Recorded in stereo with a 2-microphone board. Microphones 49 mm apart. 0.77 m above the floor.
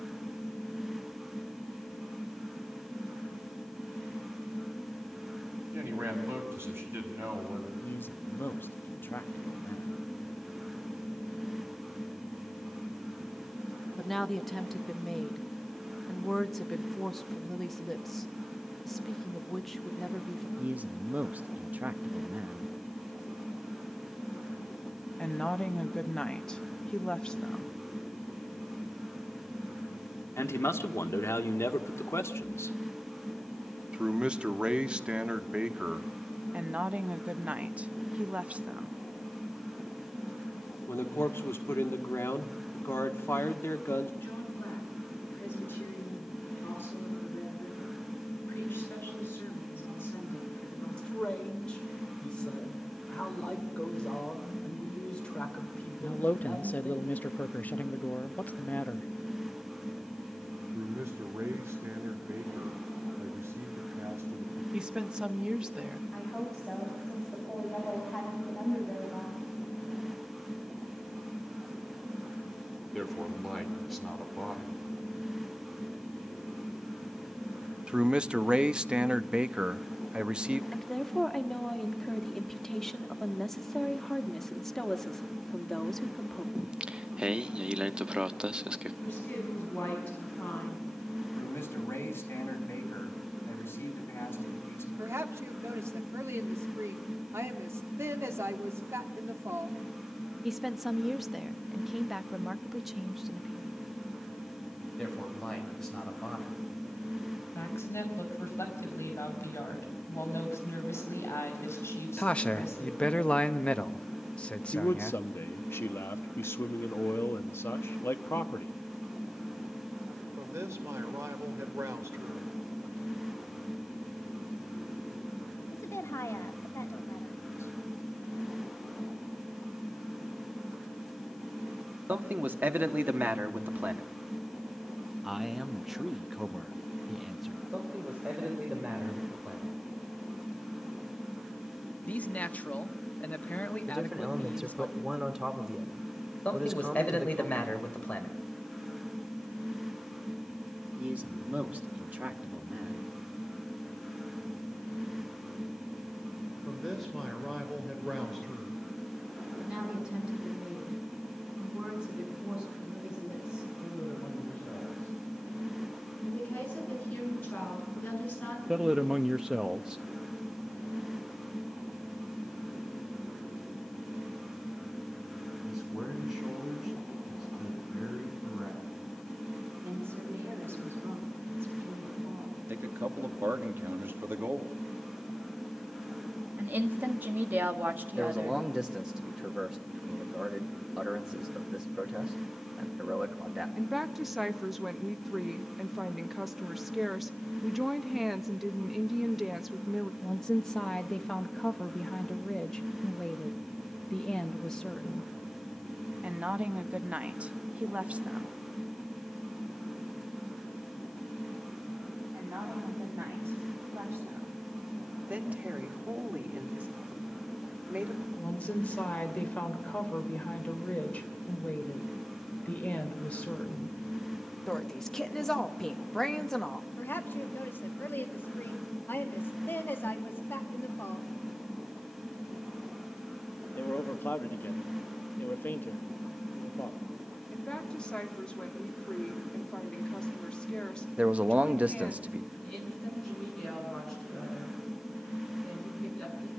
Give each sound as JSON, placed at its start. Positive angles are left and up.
{"t": 5.7, "sound": "a man speaking", "side_deg": -55, "distance_m": 6.0}
{"t": 7.8, "sound": "a man speaking", "side_deg": 45, "distance_m": 0.8}
{"t": 14.0, "sound": "a woman speaking", "side_deg": 5, "distance_m": 1.0}
{"t": 20.6, "sound": "a man speaking", "side_deg": -35, "distance_m": 0.5}
{"t": 25.2, "sound": "a woman speaking", "side_deg": 15, "distance_m": 0.6}
{"t": 30.4, "sound": "a man speaking", "side_deg": 70, "distance_m": 1.4}
{"t": 33.9, "sound": "a man speaking", "side_deg": -20, "distance_m": 1.1}
{"t": 36.5, "sound": "a woman speaking", "side_deg": -30, "distance_m": 0.6}
{"t": 40.9, "sound": "a man speaking", "side_deg": 60, "distance_m": 1.6}
{"t": 44.2, "sound": "a woman speaking", "side_deg": 45, "distance_m": 9.0}
{"t": 51.0, "sound": "a man speaking", "side_deg": 20, "distance_m": 3.5}
{"t": 56.0, "sound": "a man speaking", "side_deg": 35, "distance_m": 0.6}
{"t": 60.7, "sound": "a man speaking", "side_deg": -70, "distance_m": 1.9}
{"t": 64.7, "sound": "a woman speaking", "side_deg": -20, "distance_m": 1.5}
{"t": 66.1, "sound": "a woman speaking", "side_deg": 10, "distance_m": 5.0}
{"t": 72.9, "sound": "a man speaking", "side_deg": 0, "distance_m": 2.5}
{"t": 77.9, "sound": "a man speaking", "side_deg": -20, "distance_m": 0.7}
{"t": 80.7, "sound": "a woman speaking", "side_deg": 5, "distance_m": 1.2}
{"t": 86.5, "sound": "singing", "side_deg": -20, "distance_m": 0.6}
{"t": 89.0, "sound": "a woman speaking", "side_deg": 30, "distance_m": 5.5}
{"t": 91.3, "sound": "a man speaking", "side_deg": 50, "distance_m": 4.0}
{"t": 95.0, "sound": "a woman speaking", "side_deg": -65, "distance_m": 1.7}
{"t": 100.4, "sound": "a woman speaking", "side_deg": -5, "distance_m": 0.7}
{"t": 105.0, "sound": "a man speaking", "side_deg": 10, "distance_m": 4.5}
{"t": 107.5, "sound": "a woman speaking", "side_deg": 60, "distance_m": 6.0}
{"t": 112.2, "sound": "a man speaking", "side_deg": 25, "distance_m": 0.8}
{"t": 114.7, "sound": "a man speaking", "side_deg": 60, "distance_m": 0.8}
{"t": 120.4, "sound": "a man speaking", "side_deg": -70, "distance_m": 2.5}
{"t": 125.7, "sound": "a woman speaking", "side_deg": 75, "distance_m": 1.4}
{"t": 132.1, "sound": "a man speaking", "side_deg": -40, "distance_m": 1.4}
{"t": 135.2, "sound": "a man speaking", "side_deg": -5, "distance_m": 0.5}
{"t": 137.7, "sound": "a man speaking", "side_deg": -25, "distance_m": 3.5}
{"t": 142.1, "sound": "a man speaking", "side_deg": 35, "distance_m": 0.9}
{"t": 143.9, "sound": "a man speaking", "side_deg": -15, "distance_m": 2.0}
{"t": 146.4, "sound": "a man speaking", "side_deg": 30, "distance_m": 3.0}
{"t": 151.0, "sound": "a man speaking", "side_deg": -35, "distance_m": 1.4}
{"t": 156.7, "sound": "a man speaking", "side_deg": 0, "distance_m": 3.0}
{"t": 159.6, "sound": "a woman speaking", "side_deg": -15, "distance_m": 6.5}
{"t": 163.8, "sound": "a man speaking", "side_deg": 35, "distance_m": 4.5}
{"t": 166.2, "sound": "a woman speaking", "side_deg": 30, "distance_m": 8.5}
{"t": 168.7, "sound": "a man speaking", "side_deg": -15, "distance_m": 0.6}
{"t": 175.7, "sound": "a man speaking", "side_deg": -5, "distance_m": 7.5}
{"t": 179.8, "sound": "a woman speaking", "side_deg": -50, "distance_m": 8.0}
{"t": 182.7, "sound": "a man speaking", "side_deg": -50, "distance_m": 1.7}
{"t": 186.6, "sound": "a woman speaking", "side_deg": -40, "distance_m": 1.7}
{"t": 188.2, "sound": "a man speaking", "side_deg": -15, "distance_m": 1.1}
{"t": 193.8, "sound": "a woman speaking", "side_deg": -5, "distance_m": 0.7}
{"t": 200.2, "sound": "a woman speaking", "side_deg": 10, "distance_m": 0.7}
{"t": 206.2, "sound": "a woman speaking", "side_deg": -25, "distance_m": 0.7}
{"t": 212.3, "sound": "a woman speaking", "side_deg": -55, "distance_m": 6.0}
{"t": 215.3, "sound": "a woman speaking", "side_deg": -35, "distance_m": 2.5}
{"t": 218.4, "sound": "a woman speaking", "side_deg": 30, "distance_m": 2.5}
{"t": 224.7, "sound": "a woman speaking", "side_deg": 10, "distance_m": 1.2}
{"t": 227.0, "sound": "a woman speaking", "side_deg": 45, "distance_m": 1.7}
{"t": 233.8, "sound": "a man speaking", "side_deg": 45, "distance_m": 1.1}
{"t": 237.5, "sound": "a woman speaking", "side_deg": 20, "distance_m": 2.0}
{"t": 241.2, "sound": "a man speaking", "side_deg": -30, "distance_m": 0.8}
{"t": 242.5, "sound": "a woman speaking", "side_deg": 10, "distance_m": 8.5}